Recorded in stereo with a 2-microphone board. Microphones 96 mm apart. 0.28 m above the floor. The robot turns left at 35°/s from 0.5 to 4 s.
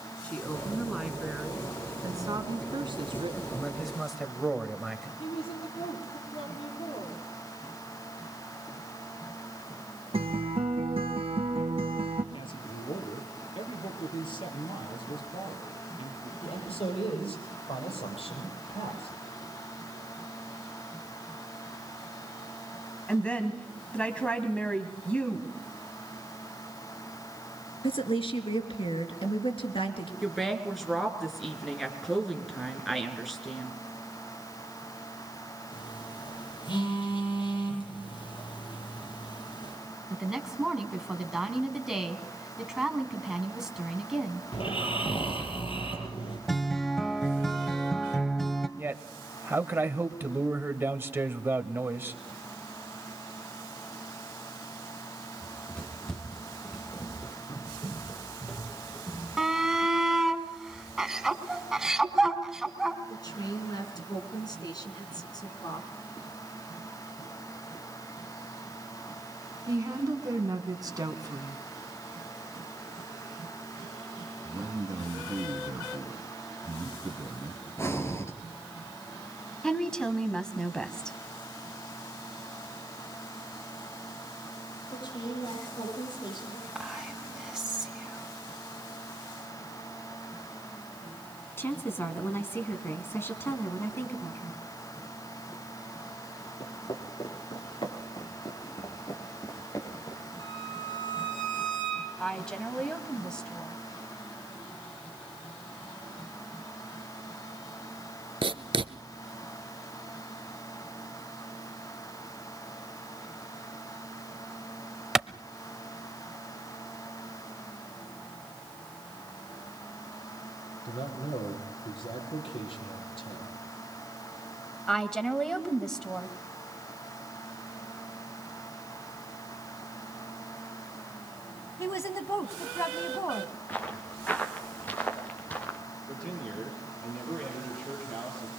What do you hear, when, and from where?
0.2 s a woman speaking: 15° left, 2.5 m; by 3.4 s 85° right, 2.5 m
3.5 s a man speaking: 5° left (ahead or behind), 1.3 m; by 5.1 s centre (ahead or behind), 1.3 m
5.2 s a woman speaking: 80° left, 8.5 m
10.1 s a guitar: 80° right, 2 m
12.3 s a man speaking: 65° left (ahead or behind), 5.5 m
16.4 s a man speaking: 85° left, 8.5 m
23.1 s a woman speaking: 15° left (ahead or behind), 1.9 m
27.8 s a woman speaking: 75° left (ahead or behind), 3.5 m
30.2 s a woman speaking: centre (ahead or behind), 4 m
35.7 s a phone buzzing: 60° left (ahead or behind), 9 m
40.1 s a woman speaking: 5° right (ahead or behind), 2.5 m
44.5 s snoring: 75° left (ahead or behind), 6.5 m
46.5 s a guitar: centre (ahead or behind), 1.1 m
48.8 s a man speaking: 25° right (ahead or behind), 1.1 m
55.4 s running footsteps: 15° left (ahead or behind), 2.5 m; by 59.3 s 15° right (ahead or behind), 7 m
59.4 s a shout: 5° right (ahead or behind), 2 m
63.1 s a woman speaking: 45° left (ahead or behind), 3.5 m
69.7 s a woman speaking: 40° right (ahead or behind), 2.5 m
74.4 s a man speaking: 35° right (ahead or behind), 2.5 m
77.8 s breathing: 30° left (ahead or behind), 2.5 m
79.6 s a woman speaking: 10° left (ahead or behind), 1.5 m
84.9 s a woman speaking: 55° left (ahead or behind), 8.5 m
86.8 s whispering: 10° right (ahead or behind), 1.9 m
91.6 s a woman speaking: 25° left (ahead or behind), 2.5 m
96.6 s footsteps: 65° left (ahead or behind), 4 m; by 100.2 s 30° left (ahead or behind), 4.5 m
100.4 s a violin: 55° left (ahead or behind), 6 m
102.2 s a woman speaking: 10° left (ahead or behind), 1.8 m
108.4 s writing: 75° right (ahead or behind), 0.9 m
115.2 s a clap: 5° right (ahead or behind), 0.7 m
120.8 s a man speaking: 70° left (ahead or behind), 7.5 m
124.9 s a woman speaking: 5° left (ahead or behind), 1.8 m
131.8 s a woman speaking: 30° left (ahead or behind), 1.8 m
133.7 s footsteps: 20° left (ahead or behind), 5 m; by 135.8 s 15° left (ahead or behind), 3.5 m
136.1 s a man speaking: 10° left (ahead or behind), 6.5 m